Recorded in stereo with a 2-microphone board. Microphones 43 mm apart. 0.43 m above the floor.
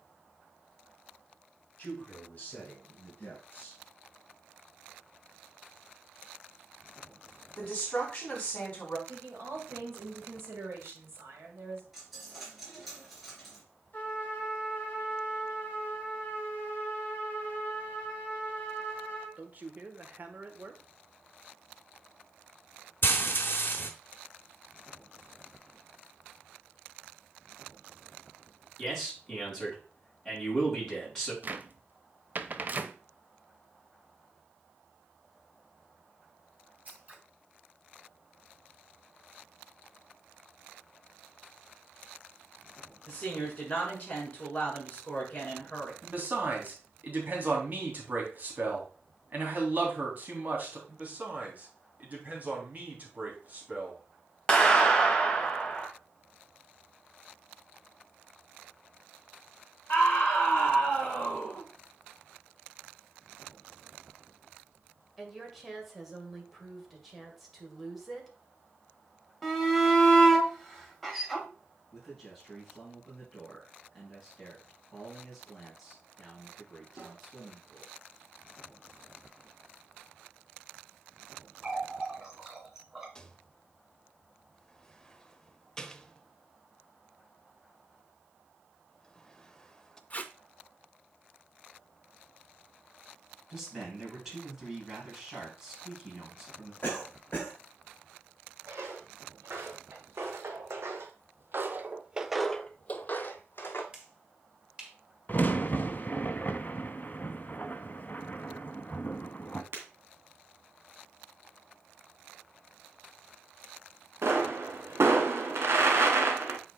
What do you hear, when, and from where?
1.8 s a man speaking: 30° left (ahead or behind), 4 m; by 3.8 s 45° left (ahead or behind), 5.5 m
7.6 s a woman speaking: 25° left (ahead or behind), 3.5 m
9.1 s a woman speaking: 65° right (ahead or behind), 2 m
11.9 s a dropped coin: centre (ahead or behind), 3.5 m
13.9 s a trumpet: 40° left (ahead or behind), 3 m
19.4 s a man speaking: 40° right (ahead or behind), 1.0 m
23.0 s frying: 55° left (ahead or behind), 1.0 m
28.8 s a man speaking: 15° left (ahead or behind), 5 m
31.4 s a cupboard door: 45° right (ahead or behind), 0.6 m
36.9 s scissors: 35° right (ahead or behind), 3.5 m
43.1 s a woman speaking: 30° left (ahead or behind), 4.5 m
46.0 s a man speaking: 45° right (ahead or behind), 3 m
50.9 s a man speaking: 40° right (ahead or behind), 3 m
54.5 s a clap: 20° left (ahead or behind), 1.5 m
59.9 s a scream: 40° left (ahead or behind), 2.5 m
65.2 s a woman speaking: centre (ahead or behind), 2.0 m
69.4 s a shout: 5° left (ahead or behind), 1.8 m
71.9 s a man speaking: 5° left (ahead or behind), 4 m
77.0 s a snare drum: 65° right (ahead or behind), 3 m
81.6 s a running tap: 10° right (ahead or behind), 2.5 m
83.2 s a rattle: 15° left (ahead or behind), 0.5 m
90.1 s tape being pulled: 35° left (ahead or behind), 0.6 m
93.5 s a man speaking: 10° right (ahead or behind), 4.5 m
96.8 s a cough: 35° left (ahead or behind), 3 m
98.7 s footsteps: 80° right, 3 m; by 103.8 s 60° left (ahead or behind), 1.3 m
103.9 s a finger snap: 25° right (ahead or behind), 2 m
105.3 s a crack: 45° left (ahead or behind), 0.5 m
109.7 s breaking glass: 55° right (ahead or behind), 2 m
114.2 s a pop: 80° right, 1.2 m